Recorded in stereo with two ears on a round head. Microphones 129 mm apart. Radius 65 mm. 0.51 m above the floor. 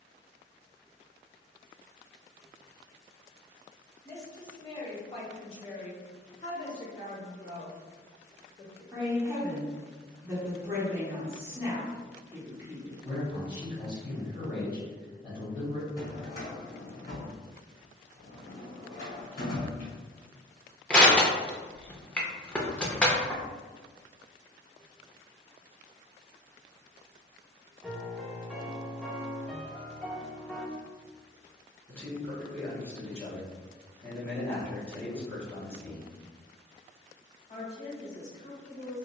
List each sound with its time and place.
4.0 s a woman speaking: 20° left (ahead or behind), 1.0 m; by 8.8 s 55° left (ahead or behind), 2.5 m
8.9 s a woman speaking: 15° right (ahead or behind), 1.2 m
13.0 s a man speaking: 25° left (ahead or behind), 1.9 m
16.0 s a drawer: 60° left (ahead or behind), 1.6 m
20.9 s crushing: 10° left (ahead or behind), 0.6 m
27.8 s a piano: centre (ahead or behind), 0.6 m
31.9 s a man speaking: 15° left (ahead or behind), 1.7 m
37.5 s a woman speaking: 45° left (ahead or behind), 1.9 m